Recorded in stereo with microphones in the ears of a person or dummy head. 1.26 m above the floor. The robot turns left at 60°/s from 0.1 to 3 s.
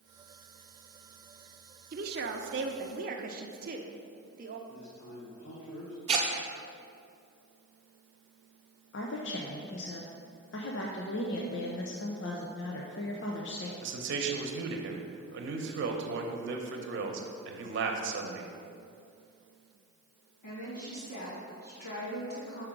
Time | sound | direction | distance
1.9 | a woman speaking | 65° right | 0.6 m
4.7 | a man speaking | 65° left (ahead or behind) | 1.5 m
6.1 | tearing paper | 30° right (ahead or behind) | 0.8 m
8.9 | a woman speaking | 60° left (ahead or behind) | 0.6 m
13.8 | a man speaking | 60° right (ahead or behind) | 0.8 m
20.4 | a woman speaking | 60° left (ahead or behind) | 2.5 m